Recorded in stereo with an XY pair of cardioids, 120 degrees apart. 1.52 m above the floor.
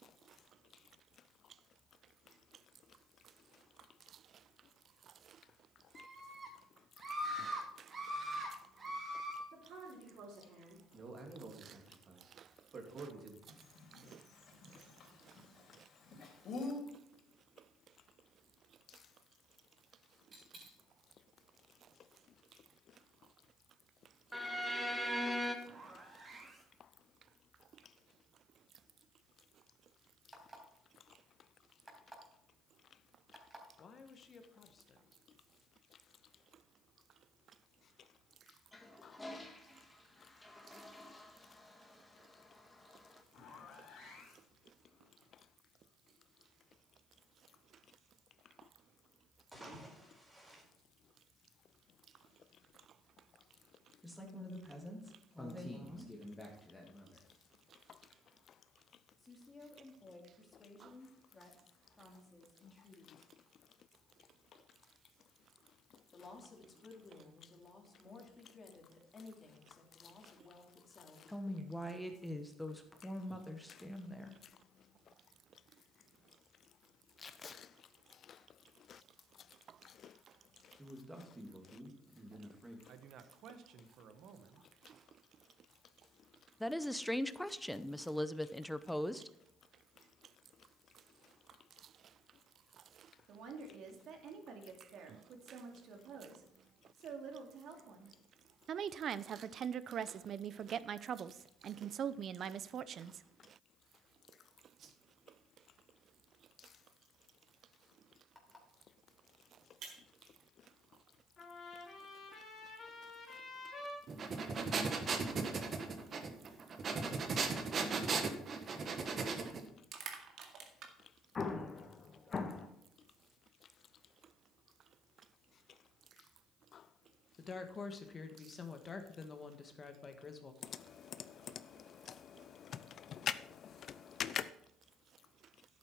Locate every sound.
6.0 s a scream: 30° right, 6 m; by 9.4 s 25° right, 4 m
9.5 s a woman speaking: 65° right, 4 m
10.9 s a man speaking: 40° right, 3 m
13.5 s a bird: 50° left, 4 m
20.3 s a dropped coin: 25° right, 5.5 m
24.3 s a violin: 5° right, 1.2 m
25.6 s a zipper: 25° right, 1.9 m
30.3 s an alarm clock: 15° right, 3.5 m
33.8 s a woman speaking: 35° left, 1.5 m
38.7 s a toilet flushing: 10° left, 1.6 m
43.3 s a zipper: 55° left, 5 m
49.5 s a splash: 10° right, 4 m
54.0 s a woman speaking: 5° right, 3 m
55.4 s a man speaking: 10° left, 1.8 m
59.2 s a woman speaking: 20° left, 3 m
64.5 s chopping: 55° left, 2 m
66.1 s a woman speaking: 30° left, 3 m
71.3 s a woman speaking: 5° left, 1.1 m
77.2 s tape being pulled: 30° left, 0.9 m
80.8 s a man speaking: 15° right, 2.5 m
82.9 s a man speaking: 65° right, 1.2 m
86.6 s a woman speaking: straight ahead, 0.6 m
93.3 s a woman speaking: 65° right, 2.5 m
98.7 s a woman speaking: 50° right, 0.6 m
104.8 s a whoosh: 50° right, 1.0 m
108.3 s an alarm clock: 5° left, 3 m
109.8 s breaking glass: 65° right, 4 m
111.4 s a trumpet: 35° left, 3.5 m
114.1 s breathing: 40° right, 1.6 m
119.9 s crushing: 60° right, 2 m
121.3 s an explosion: 30° left, 1.2 m
127.4 s a woman speaking: 30° left, 1.5 m
130.6 s typing on a keyboard: 50° left, 0.5 m